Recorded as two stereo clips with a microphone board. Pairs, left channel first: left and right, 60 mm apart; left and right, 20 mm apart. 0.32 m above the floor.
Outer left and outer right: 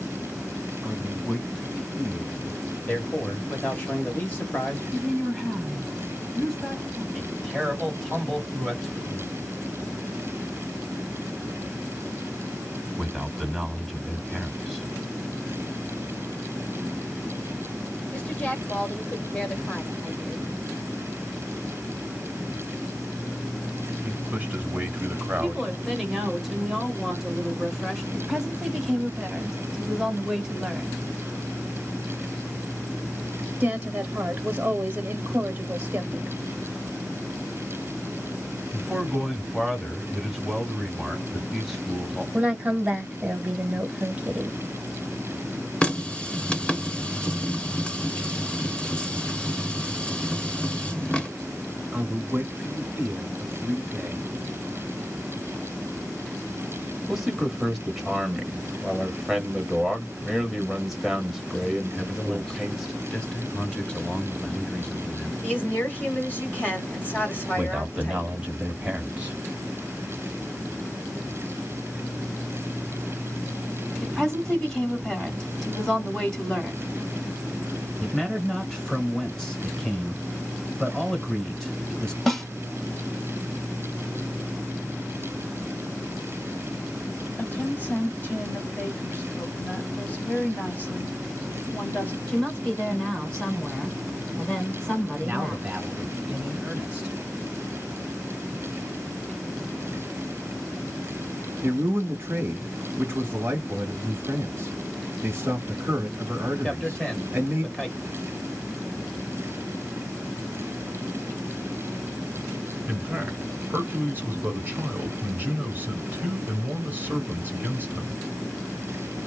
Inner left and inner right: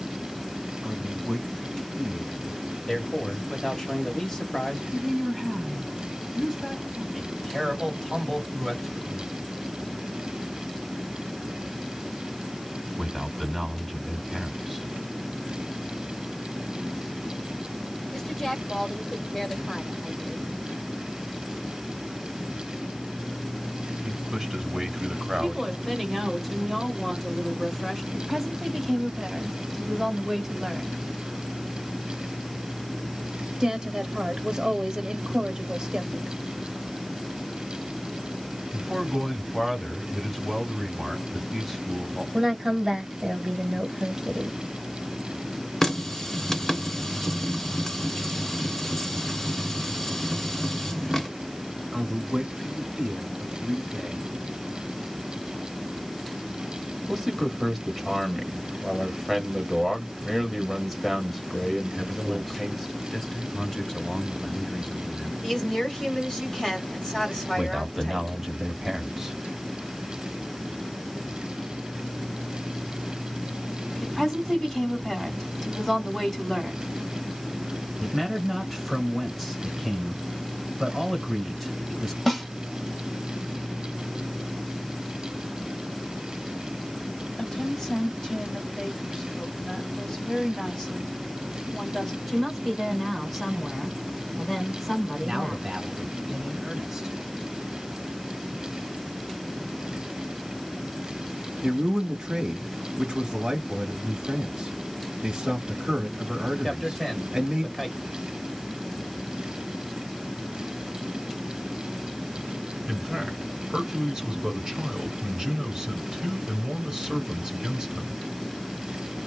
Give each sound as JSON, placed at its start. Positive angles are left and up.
{"t": 0.8, "sound": "a man speaking", "side_deg": 15, "distance_m": 1.0}
{"t": 2.9, "sound": "a man speaking", "side_deg": 25, "distance_m": 1.1}
{"t": 4.9, "sound": "a woman speaking", "side_deg": 5, "distance_m": 2.0}
{"t": 7.2, "sound": "a man speaking", "side_deg": 5, "distance_m": 2.0}
{"t": 13.0, "sound": "a man speaking", "side_deg": 0, "distance_m": 1.8}
{"t": 18.1, "sound": "a woman speaking", "side_deg": 20, "distance_m": 1.2}
{"t": 24.0, "sound": "a man speaking", "side_deg": -25, "distance_m": 1.7}
{"t": 25.4, "sound": "a woman speaking", "side_deg": -5, "distance_m": 1.3}
{"t": 28.1, "sound": "a woman speaking", "side_deg": -10, "distance_m": 1.0}
{"t": 33.6, "sound": "a woman speaking", "side_deg": -35, "distance_m": 1.1}
{"t": 38.7, "sound": "a man speaking", "side_deg": 0, "distance_m": 1.2}
{"t": 42.3, "sound": "a woman speaking", "side_deg": -20, "distance_m": 1.0}
{"t": 45.8, "sound": "a running tap", "side_deg": 20, "distance_m": 0.5}
{"t": 51.9, "sound": "a man speaking", "side_deg": -30, "distance_m": 1.2}
{"t": 57.1, "sound": "a man speaking", "side_deg": -5, "distance_m": 1.0}
{"t": 62.0, "sound": "a man speaking", "side_deg": 15, "distance_m": 0.8}
{"t": 65.4, "sound": "a woman speaking", "side_deg": 30, "distance_m": 1.8}
{"t": 67.6, "sound": "a man speaking", "side_deg": -15, "distance_m": 1.3}
{"t": 74.0, "sound": "a woman speaking", "side_deg": 10, "distance_m": 1.7}
{"t": 78.0, "sound": "a man speaking", "side_deg": 10, "distance_m": 1.3}
{"t": 82.3, "sound": "a snare drum", "side_deg": 10, "distance_m": 2.0}
{"t": 87.4, "sound": "a woman speaking", "side_deg": 30, "distance_m": 1.4}
{"t": 92.3, "sound": "a woman speaking", "side_deg": 15, "distance_m": 1.3}
{"t": 95.2, "sound": "a man speaking", "side_deg": -15, "distance_m": 1.1}
{"t": 101.6, "sound": "a man speaking", "side_deg": -35, "distance_m": 1.0}
{"t": 106.6, "sound": "a man speaking", "side_deg": 15, "distance_m": 1.0}
{"t": 112.9, "sound": "a man speaking", "side_deg": -35, "distance_m": 1.6}